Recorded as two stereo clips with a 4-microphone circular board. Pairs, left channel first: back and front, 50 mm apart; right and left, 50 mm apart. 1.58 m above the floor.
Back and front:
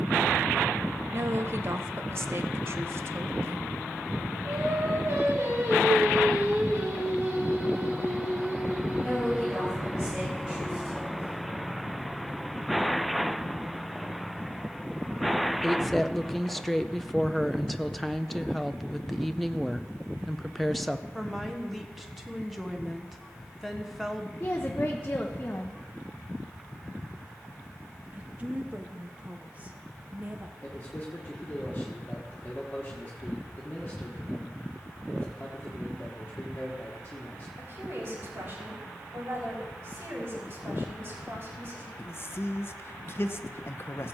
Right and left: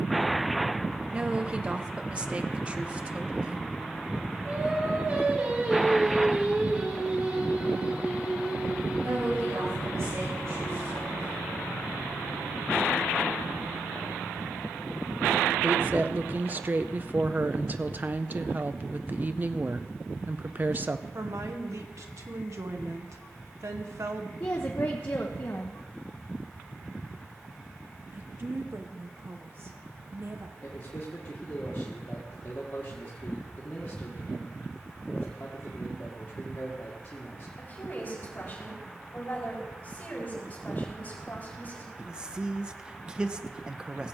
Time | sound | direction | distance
1.1 | a woman speaking | 25° left | 0.8 m
4.4 | singing | 30° left | 2.5 m
9.0 | a woman speaking | 80° left | 8 m
15.6 | a woman speaking | 90° left | 0.6 m
21.1 | a woman speaking | 85° left | 1.5 m
24.4 | a woman speaking | 130° right | 1.0 m
28.1 | a woman speaking | 55° left | 0.9 m
30.6 | a man speaking | 125° right | 1.7 m
37.6 | a woman speaking | 40° right | 5 m
42.0 | a man speaking | 160° left | 0.8 m